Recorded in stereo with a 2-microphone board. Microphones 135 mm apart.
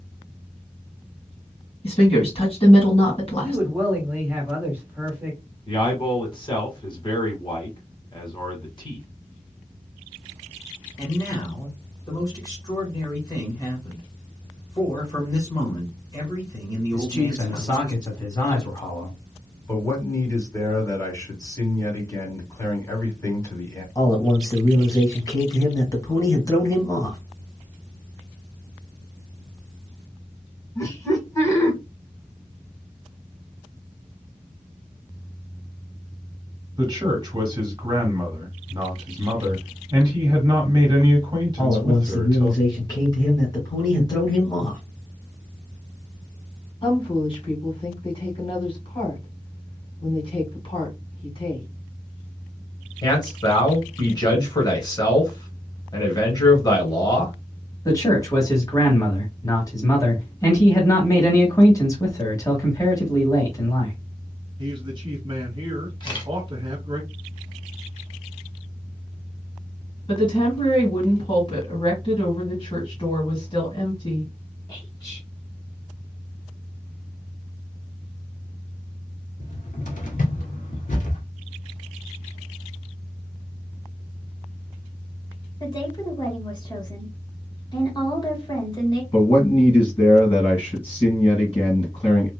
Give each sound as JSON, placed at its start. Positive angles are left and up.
{"t": 1.8, "sound": "a woman speaking", "side_deg": 45, "distance_m": 2.0}
{"t": 3.4, "sound": "a man speaking", "side_deg": -15, "distance_m": 1.6}
{"t": 5.7, "sound": "a man speaking", "side_deg": 40, "distance_m": 1.3}
{"t": 11.0, "sound": "a man speaking", "side_deg": 30, "distance_m": 1.6}
{"t": 16.9, "sound": "a man speaking", "side_deg": 30, "distance_m": 1.6}
{"t": 19.7, "sound": "a man speaking", "side_deg": 25, "distance_m": 1.8}
{"t": 23.9, "sound": "a man speaking", "side_deg": 25, "distance_m": 1.2}
{"t": 30.8, "sound": "laughter", "side_deg": 25, "distance_m": 1.2}
{"t": 36.8, "sound": "a man speaking", "side_deg": -30, "distance_m": 1.4}
{"t": 41.6, "sound": "a man speaking", "side_deg": 30, "distance_m": 1.5}
{"t": 46.8, "sound": "a woman speaking", "side_deg": 40, "distance_m": 1.8}
{"t": 53.0, "sound": "a man speaking", "side_deg": 30, "distance_m": 1.6}
{"t": 57.9, "sound": "a man speaking", "side_deg": 25, "distance_m": 1.1}
{"t": 64.6, "sound": "a man speaking", "side_deg": -40, "distance_m": 1.2}
{"t": 66.0, "sound": "a camera shutter", "side_deg": 35, "distance_m": 1.1}
{"t": 70.1, "sound": "a woman speaking", "side_deg": 40, "distance_m": 2.0}
{"t": 74.7, "sound": "whispering", "side_deg": 30, "distance_m": 2.0}
{"t": 79.4, "sound": "a cupboard door", "side_deg": 75, "distance_m": 1.0}
{"t": 85.6, "sound": "a woman speaking", "side_deg": 35, "distance_m": 1.5}
{"t": 89.1, "sound": "a man speaking", "side_deg": 45, "distance_m": 1.9}